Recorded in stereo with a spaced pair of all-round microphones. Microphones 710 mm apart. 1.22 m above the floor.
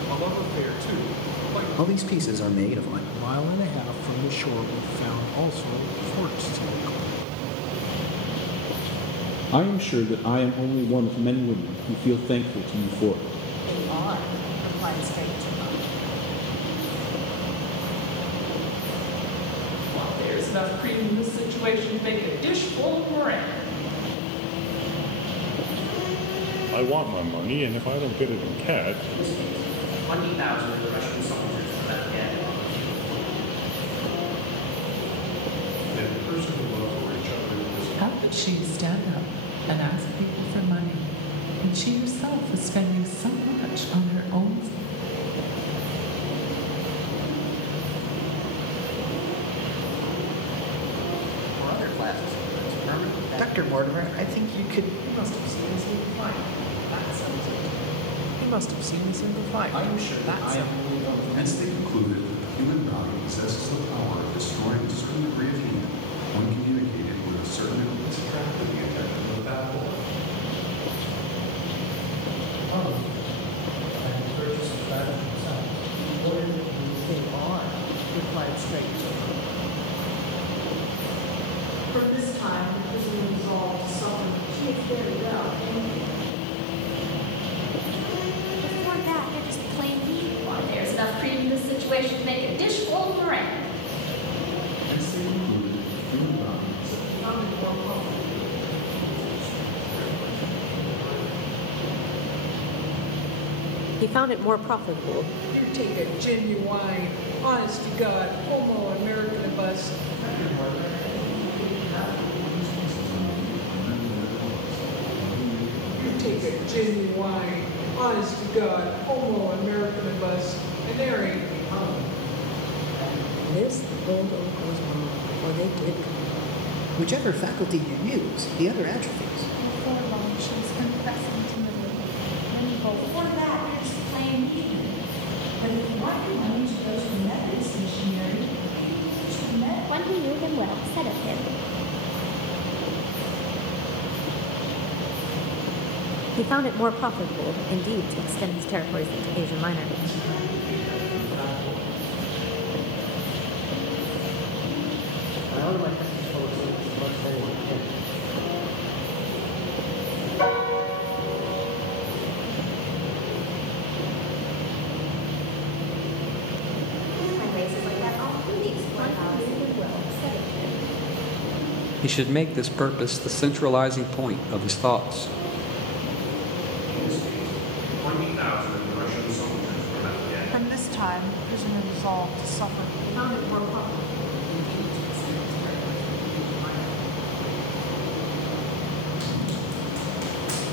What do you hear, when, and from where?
0.1 s a man speaking: 65° right (ahead or behind), 1.7 m
1.8 s a man speaking: 65° left (ahead or behind), 1.0 m
3.1 s a man speaking: 30° left (ahead or behind), 0.6 m
9.5 s a man speaking: 10° left (ahead or behind), 0.5 m
13.7 s a woman speaking: 45° right (ahead or behind), 1.7 m
19.9 s a woman speaking: 35° left (ahead or behind), 3 m
26.7 s a man speaking: 10° right (ahead or behind), 0.6 m
29.0 s a man speaking: 30° right (ahead or behind), 5.5 m
35.9 s a man speaking: 90° left, 4 m
38.0 s a woman speaking: 40° right (ahead or behind), 1.3 m
51.6 s a man speaking: 35° left (ahead or behind), 1.3 m
53.4 s a man speaking: 60° right (ahead or behind), 1.1 m
55.0 s a woman speaking: 45° right (ahead or behind), 2.5 m
58.4 s a woman speaking: 45° right (ahead or behind), 0.8 m
59.7 s a man speaking: 45° right (ahead or behind), 2.5 m
61.3 s a man speaking: 35° left (ahead or behind), 2.5 m
68.0 s a man speaking: 50° right (ahead or behind), 4.5 m
72.7 s a man speaking: 40° right (ahead or behind), 6 m
77.1 s a woman speaking: 55° left (ahead or behind), 1.1 m
81.9 s a woman speaking: 20° left (ahead or behind), 4.5 m
84.5 s a woman speaking: 85° left, 4 m
88.6 s a woman speaking: 75° left (ahead or behind), 1.3 m
90.5 s a woman speaking: 30° right (ahead or behind), 3 m
94.9 s a man speaking: 50° left (ahead or behind), 1.6 m
97.1 s a woman speaking: 60° left (ahead or behind), 6.5 m
104.0 s a woman speaking: 75° left (ahead or behind), 0.7 m
105.5 s a woman speaking: 60° right (ahead or behind), 1.7 m
110.2 s a man speaking: 90° left, 4.5 m
112.4 s a man speaking: 5° right (ahead or behind), 5 m
116.0 s a woman speaking: 85° right, 4 m
121.7 s a man speaking: 80° left, 7 m
123.3 s a woman speaking: 65° left (ahead or behind), 1.3 m
127.0 s a man speaking: 10° right (ahead or behind), 1.2 m
129.6 s a woman speaking: 35° left (ahead or behind), 1.5 m
132.9 s a woman speaking: 25° right (ahead or behind), 4.5 m
139.9 s a woman speaking: 10° right (ahead or behind), 1.2 m
146.4 s a woman speaking: 5° left (ahead or behind), 0.6 m
150.0 s a man speaking: 85° left, 5 m
155.5 s a man speaking: 55° left (ahead or behind), 1.7 m
160.4 s a piano: 60° left (ahead or behind), 2 m
167.2 s a woman speaking: 70° right (ahead or behind), 3 m
169.0 s a woman speaking: 60° right (ahead or behind), 1.1 m
172.0 s a man speaking: centre (ahead or behind), 0.7 m
176.9 s a man speaking: 80° left, 8 m
180.5 s a woman speaking: 35° right (ahead or behind), 0.8 m
183.0 s a woman speaking: 20° left (ahead or behind), 2.5 m
189.2 s running footsteps: 70° right (ahead or behind), 4 m